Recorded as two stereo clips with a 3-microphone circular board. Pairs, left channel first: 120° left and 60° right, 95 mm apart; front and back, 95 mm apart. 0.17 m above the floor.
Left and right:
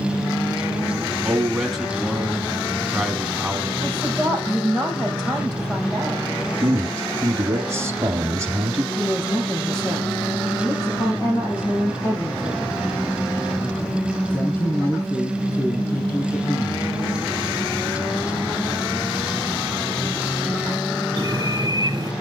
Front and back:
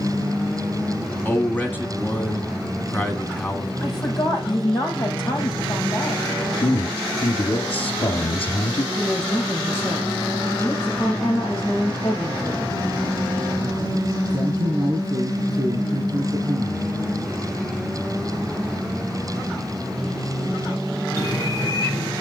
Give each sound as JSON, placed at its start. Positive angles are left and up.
{"t": 1.2, "sound": "a man speaking", "azimuth_deg": 15, "distance_m": 1.3}
{"t": 3.8, "sound": "a woman speaking", "azimuth_deg": 40, "distance_m": 5.5}
{"t": 6.6, "sound": "a man speaking", "azimuth_deg": 0, "distance_m": 3.0}
{"t": 8.9, "sound": "a woman speaking", "azimuth_deg": 75, "distance_m": 4.0}
{"t": 14.3, "sound": "a man speaking", "azimuth_deg": 180, "distance_m": 2.5}
{"t": 21.2, "sound": "a bird", "azimuth_deg": -35, "distance_m": 1.5}